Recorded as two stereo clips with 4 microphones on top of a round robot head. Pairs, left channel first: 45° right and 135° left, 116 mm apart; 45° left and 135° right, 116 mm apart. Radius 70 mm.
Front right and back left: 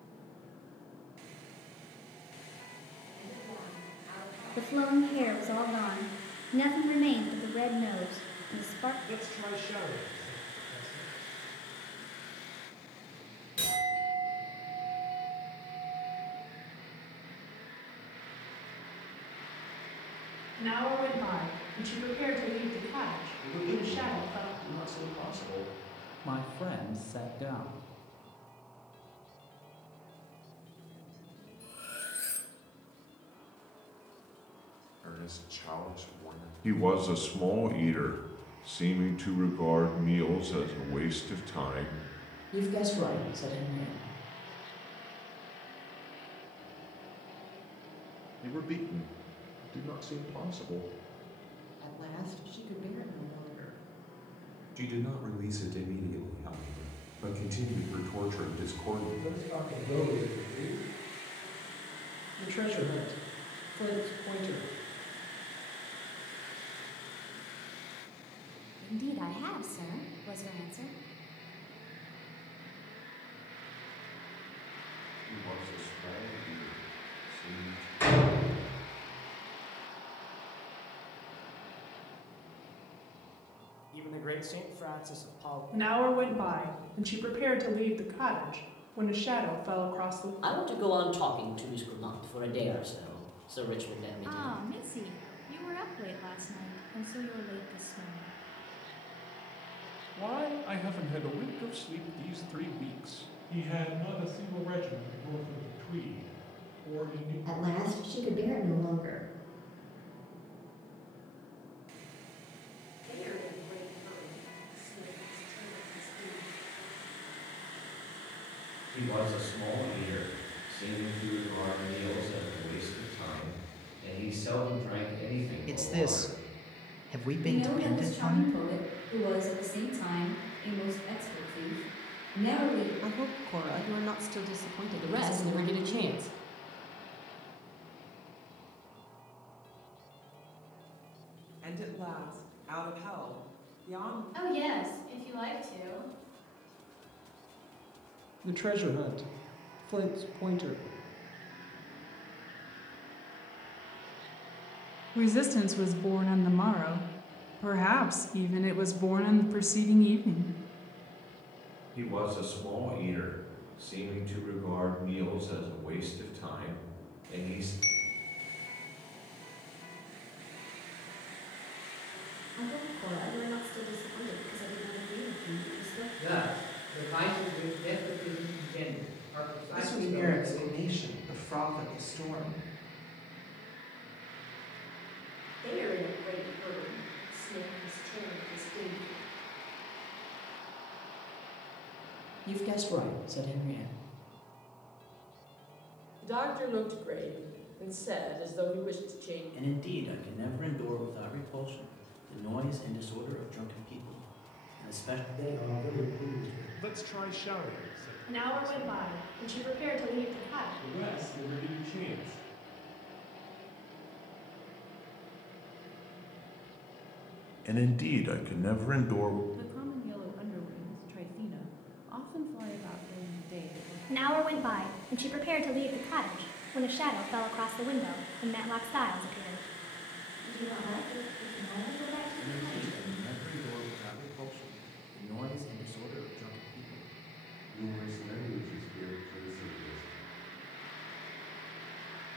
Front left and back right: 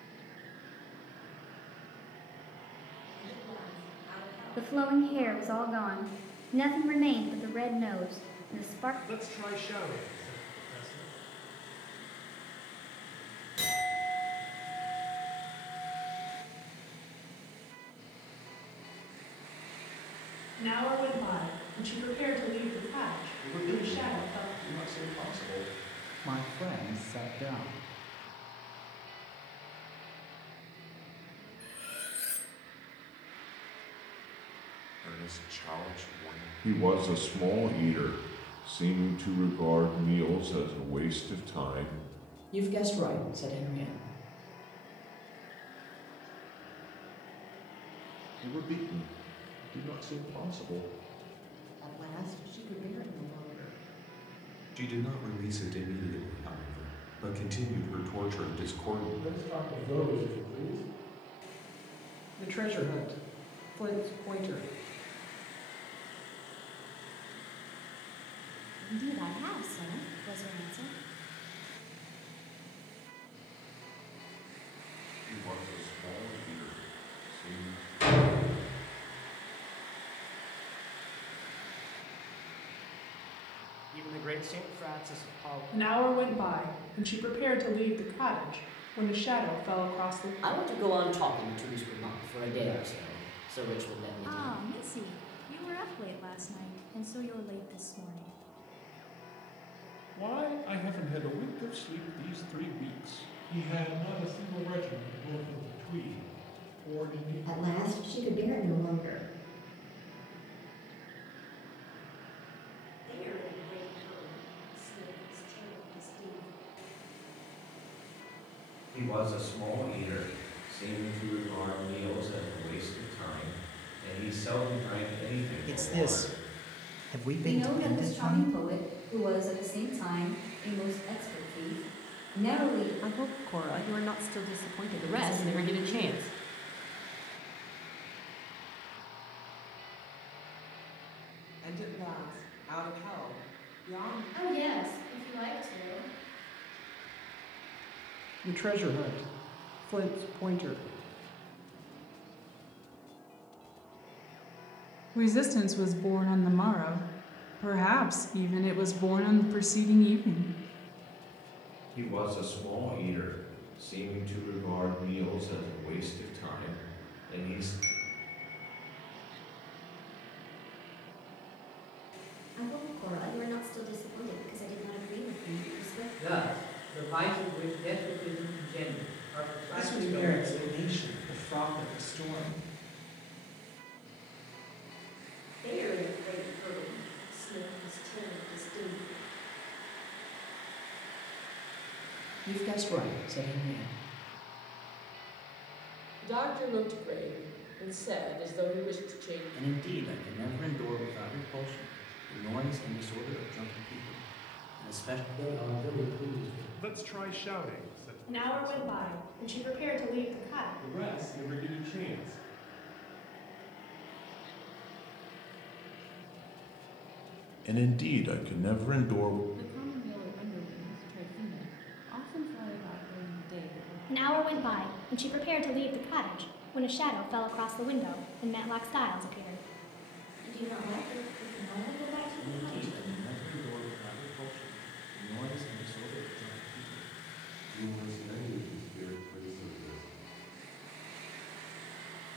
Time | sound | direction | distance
3.1 | a woman speaking | 5° left | 2.5 m
4.6 | a woman speaking | 55° right | 0.8 m
9.0 | a man speaking | 110° left | 1.1 m
13.6 | a clink | 45° right | 1.7 m
20.6 | a woman speaking | 65° left | 2.5 m
23.4 | a man speaking | 50° right | 2.0 m
26.2 | a man speaking | 80° right | 0.8 m
31.6 | cutlery clinking | 20° left | 0.7 m
35.0 | a man speaking | 35° right | 0.8 m
36.6 | a man speaking | 135° right | 0.5 m
42.5 | a woman speaking | 5° left | 1.6 m
48.4 | a man speaking | 145° right | 0.7 m
51.8 | a woman speaking | 15° right | 1.0 m
54.8 | a man speaking | 135° left | 1.1 m
59.2 | a man speaking | 65° right | 1.5 m
62.4 | a woman speaking | 30° right | 1.1 m
68.8 | a woman speaking | 95° right | 0.8 m
75.3 | a man speaking | 55° right | 1.7 m
78.0 | a door slam | 25° left | 1.5 m
83.9 | a man speaking | 60° right | 0.8 m
85.7 | a woman speaking | 85° left | 1.0 m
90.4 | a man speaking | 80° right | 1.1 m
94.2 | a woman speaking | 85° left | 0.6 m
100.2 | a man speaking | 45° left | 0.8 m
103.5 | a man speaking | 25° left | 1.5 m
107.5 | a woman speaking | 75° left | 2.5 m
113.1 | a woman speaking | 20° left | 2 m
118.9 | a man speaking | 15° right | 3 m
125.7 | a man speaking | 155° right | 0.5 m
127.4 | a woman speaking | 30° right | 3 m
133.0 | a woman speaking | 110° left | 0.6 m
135.0 | a man speaking | 155° left | 0.7 m
141.6 | a woman speaking | 70° left | 1.3 m
144.3 | a woman speaking | 35° left | 3 m
148.4 | a woman speaking | 160° left | 0.6 m
155.2 | a woman speaking | 5° left | 0.5 m
161.9 | a man speaking | 65° left | 1.9 m
167.8 | a chime | 85° right | 0.7 m
172.6 | a woman speaking | 65° left | 2 m
176.2 | a man speaking | 40° right | 2.5 m
179.8 | a woman speaking | 30° left | 1.7 m
185.6 | a woman speaking | 55° left | 2.5 m
192.5 | a woman speaking | 40° right | 1.1 m
196.2 | a woman speaking | 165° right | 1.2 m
199.5 | a man speaking | 45° right | 1.4 m
205.3 | a man speaking | 40° right | 2.5 m
206.8 | a man speaking | 20° right | 0.7 m
208.3 | a woman speaking | 75° left | 1.7 m
210.8 | a man speaking | 35° right | 3 m
217.7 | a man speaking | 20° left | 0.6 m
219.5 | a woman speaking | 165° right | 0.8 m
224.1 | a woman speaking | 65° left | 0.7 m
230.4 | a woman speaking | 5° left | 3 m
232.4 | a man speaking | 15° left | 1.1 m
237.7 | a man speaking | 35° left | 1.5 m